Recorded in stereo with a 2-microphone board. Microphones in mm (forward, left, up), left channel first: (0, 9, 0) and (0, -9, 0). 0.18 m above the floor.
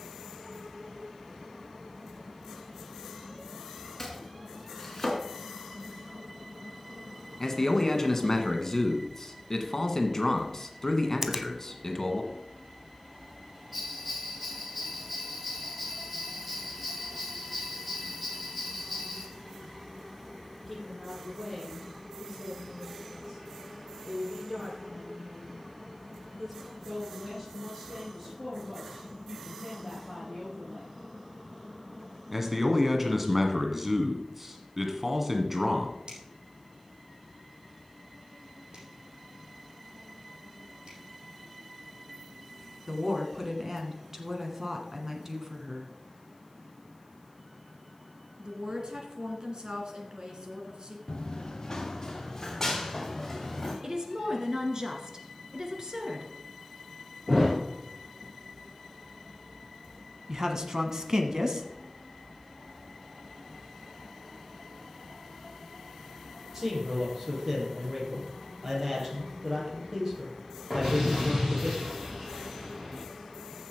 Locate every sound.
4.0 s chopping: 15° left (ahead or behind), 2.5 m
7.4 s a man speaking: 25° left (ahead or behind), 1.5 m
11.2 s a finger snap: 20° right (ahead or behind), 1.0 m
13.7 s a bell: 10° right (ahead or behind), 4.5 m
20.7 s a woman speaking: centre (ahead or behind), 5.5 m
26.8 s a woman speaking: 5° right (ahead or behind), 6.5 m
32.3 s a man speaking: 10° right (ahead or behind), 1.6 m
36.1 s a finger snap: 60° right (ahead or behind), 4.5 m
42.9 s a woman speaking: 25° right (ahead or behind), 2 m
48.4 s a woman speaking: 50° right (ahead or behind), 2.5 m
51.1 s running footsteps: 40° left (ahead or behind), 1.3 m; by 53.7 s 20° left (ahead or behind), 5 m
53.8 s a woman speaking: 40° right (ahead or behind), 2.0 m
57.3 s a thud: 5° right (ahead or behind), 7 m
60.3 s a man speaking: 35° right (ahead or behind), 1.4 m
66.5 s a man speaking: 25° right (ahead or behind), 6 m
70.7 s an explosion: 30° right (ahead or behind), 6.5 m